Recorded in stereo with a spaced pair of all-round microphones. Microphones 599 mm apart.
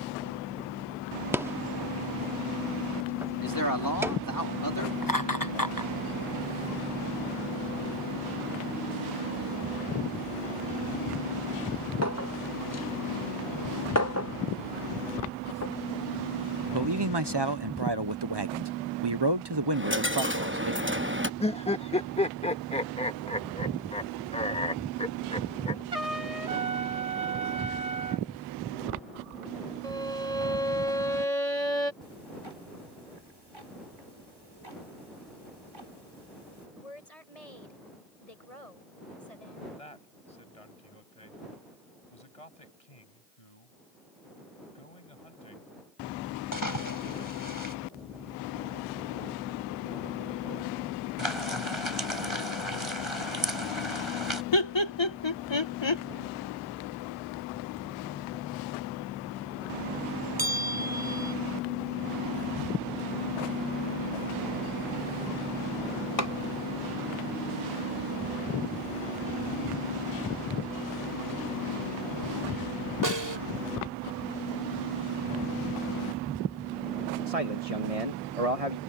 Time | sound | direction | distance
1.3 | a rattle | 5° right (ahead or behind) | ?
3.4 | a man speaking | 35° left (ahead or behind) | ?
5.0 | laughter | 35° left (ahead or behind) | ?
12.0 | a clink | 25° left (ahead or behind) | ?
16.8 | a man speaking | 45° right (ahead or behind) | ?
19.7 | a dropped coin | 20° right (ahead or behind) | ?
21.4 | laughter | 10° left (ahead or behind) | ?
25.9 | a trumpet | 70° right (ahead or behind) | ?
29.8 | a violin | 90° right | ?
32.0 | ticking | 50° right (ahead or behind) | ?
36.8 | a woman speaking | 85° left | ?
39.8 | a man speaking | 70° left (ahead or behind) | ?
46.5 | a splash | 30° left (ahead or behind) | ?
51.2 | frying | 50° right (ahead or behind) | ?
54.5 | laughter | 50° left (ahead or behind) | ?
60.4 | a bell | 15° left (ahead or behind) | ?
66.2 | hammering | 70° left (ahead or behind) | ?
73.0 | a snare drum | 30° left (ahead or behind) | ?
77.3 | a man speaking | 70° right (ahead or behind) | ?